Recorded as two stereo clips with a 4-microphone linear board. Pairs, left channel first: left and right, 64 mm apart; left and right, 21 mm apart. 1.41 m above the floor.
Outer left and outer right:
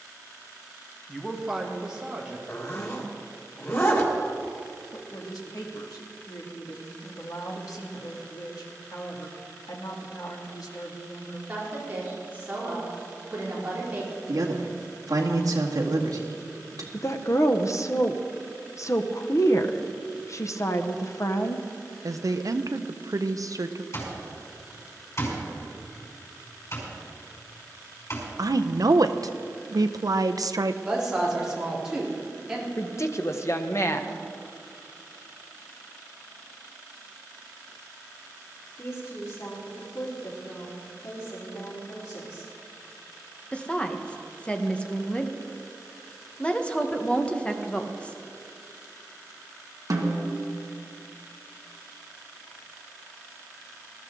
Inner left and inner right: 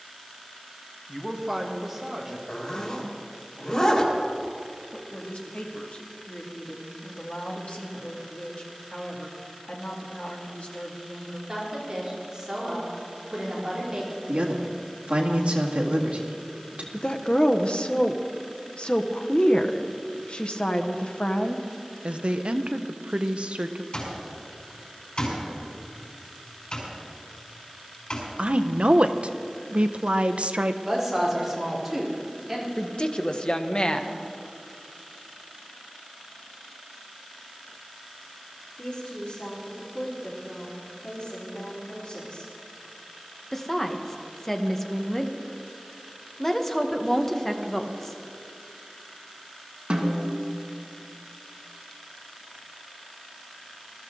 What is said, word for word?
You will find a massage at your leisure. What were these papers? He repeated, with a loud, obscene oath which, however, had not the power to disturb the younger. Stuff the fish, sew up, put in a buttered bacon. The other, finding itself at liberty. That girl was so, so queer, she sighed with a frown. As they entered the pretty circular. I know it, replied Stripe. Buzzsaws are small too, and a ridiculous young man. These two sat at the foot of the throne, facing Van Persis. Besides, said Miss Winwood, let us hope it won't affect votes.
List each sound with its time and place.
1.1 s a man speaking: 5° left (ahead or behind), 1.4 m; by 2.4 s 20° right (ahead or behind), 2 m
2.5 s a zipper: 40° left (ahead or behind), 1.9 m
4.9 s a woman speaking: 70° left (ahead or behind), 2 m
11.5 s a woman speaking: 25° right (ahead or behind), 4.5 m
14.3 s a man speaking: 65° right (ahead or behind), 1.9 m
16.9 s a woman speaking: 50° left (ahead or behind), 0.8 m
22.0 s a woman speaking: 60° right (ahead or behind), 0.7 m
23.9 s an alarm clock: 50° left (ahead or behind), 5.5 m
28.4 s a woman speaking: 65° right (ahead or behind), 0.6 m
30.8 s a woman speaking: 10° right (ahead or behind), 3.5 m
32.8 s a woman speaking: 45° left (ahead or behind), 1.0 m
38.8 s a woman speaking: 70° left (ahead or behind), 4 m
43.5 s a woman speaking: 15° left (ahead or behind), 1.1 m
49.9 s a snare drum: 60° right (ahead or behind), 1.8 m